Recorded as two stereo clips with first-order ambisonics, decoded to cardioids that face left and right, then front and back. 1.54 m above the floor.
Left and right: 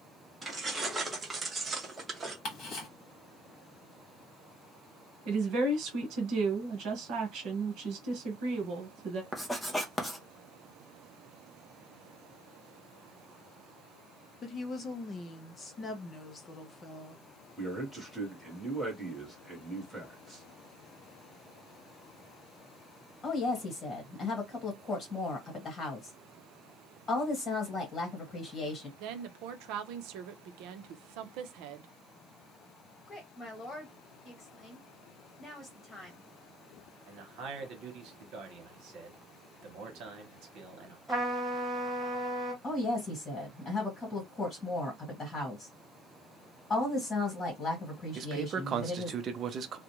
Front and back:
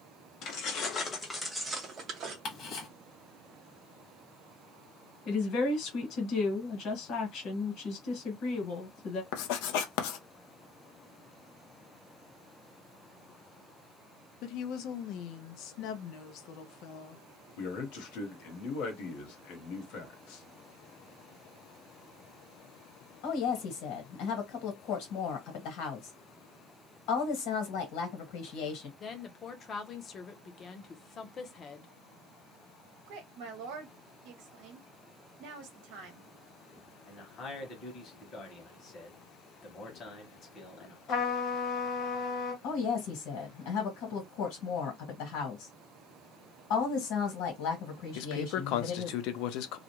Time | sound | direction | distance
0.4 | keys jangling | 10° right | 1.1 m
2.5 | ticking | 45° left | 1.2 m
5.2 | a woman speaking | 50° right | 1.4 m
9.3 | writing | 5° left | 0.5 m
14.4 | a woman speaking | 25° left | 0.5 m
17.6 | a man speaking | straight ahead | 1.2 m
23.2 | a woman speaking | 20° left | 1.3 m
29.0 | a woman speaking | 65° right | 0.6 m
33.1 | a woman speaking | 165° left | 0.8 m
37.1 | a man speaking | 60° right | 1.1 m
41.1 | a trumpet | 10° right | 1.6 m
42.6 | a woman speaking | 25° left | 1.4 m
48.1 | a man speaking | 30° right | 0.5 m